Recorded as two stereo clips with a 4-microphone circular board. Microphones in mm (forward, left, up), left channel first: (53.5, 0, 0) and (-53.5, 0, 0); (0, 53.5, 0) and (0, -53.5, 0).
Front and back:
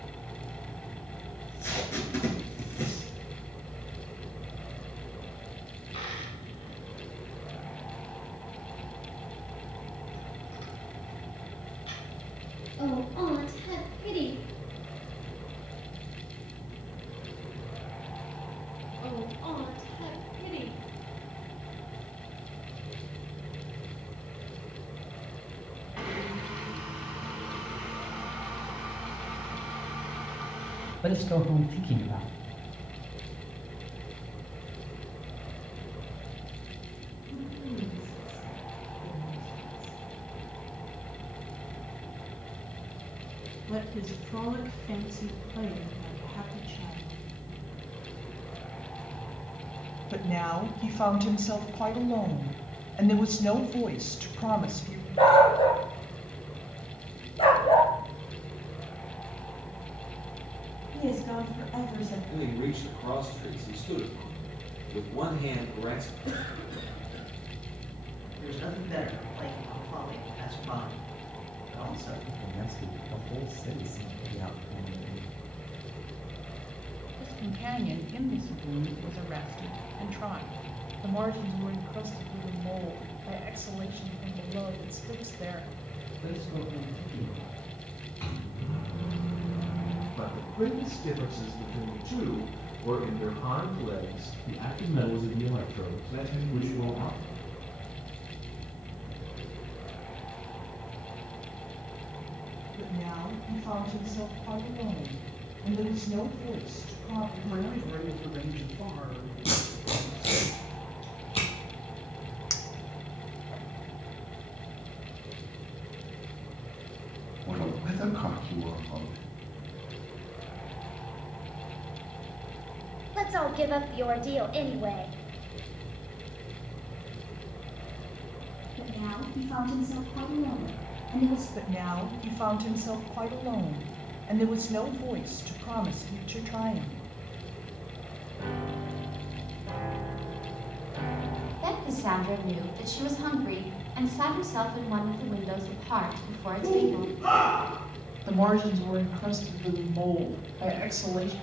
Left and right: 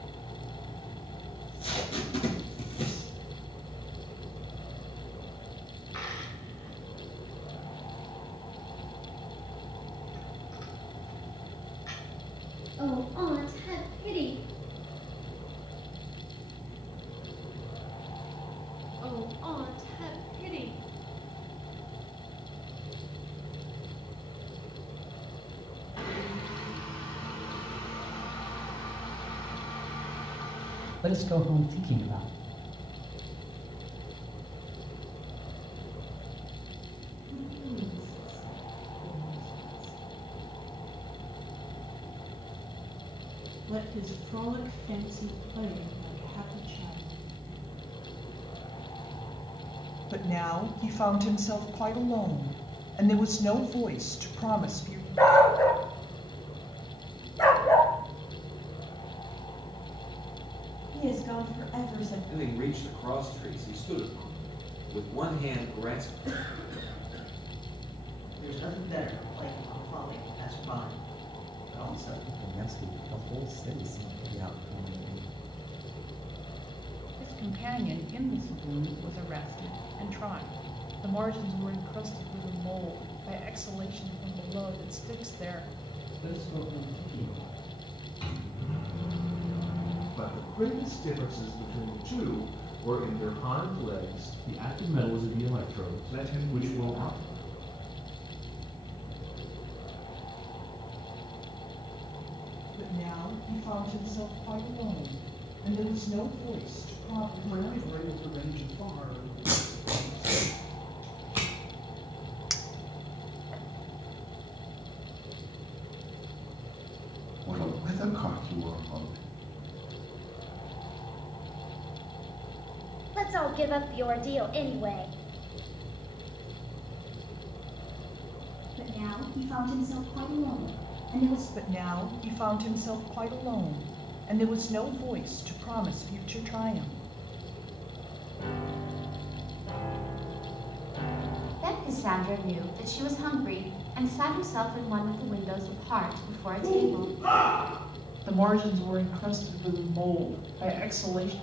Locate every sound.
1.3 s tape being pulled: 65° left, 2 m
5.9 s a dropped coin: 30° left, 3 m
12.8 s a woman speaking: 20° right, 5 m
19.0 s a woman speaking: 10° right, 2 m
26.0 s a blender: 105° left, 2.5 m
31.0 s a man speaking: 65° right, 1.2 m
37.3 s a woman speaking: 40° right, 3 m
43.7 s a woman speaking: 80° right, 2.5 m
50.1 s a woman speaking: 65° left, 1.0 m
55.2 s a dog barking: 30° left, 1.4 m
60.9 s a woman speaking: 50° left, 2 m
62.3 s a man speaking: 35° left, 4 m
66.2 s a cough: 30° right, 4.5 m
68.4 s a man speaking: 85° left, 5.5 m
72.3 s a man speaking: 60° right, 1.2 m
77.2 s a woman speaking: 120° right, 0.9 m
81.0 s a woman speaking: 155° right, 1.0 m
86.2 s a man speaking: 70° left, 4 m
88.2 s a microwave: 60° left, 2.5 m
90.2 s a man speaking: 45° left, 2.0 m
94.5 s a man speaking: 20° right, 1.8 m
96.1 s a man speaking: 40° left, 4.5 m
102.8 s a woman speaking: 80° left, 2.5 m
107.3 s a man speaking: 95° left, 4 m
109.5 s tape being pulled: 20° right, 2 m
112.5 s a clink: 5° right, 0.7 m
117.5 s a man speaking: 110° right, 2.0 m
123.2 s a woman speaking: 130° left, 0.9 m
128.8 s a woman speaking: 40° right, 4 m
131.6 s a woman speaking: 140° right, 0.9 m
138.3 s a piano: 115° left, 4.5 m
141.6 s a woman speaking: 140° right, 1.8 m
146.6 s a shout: 65° left, 0.9 m
148.3 s a woman speaking: 140° right, 1.6 m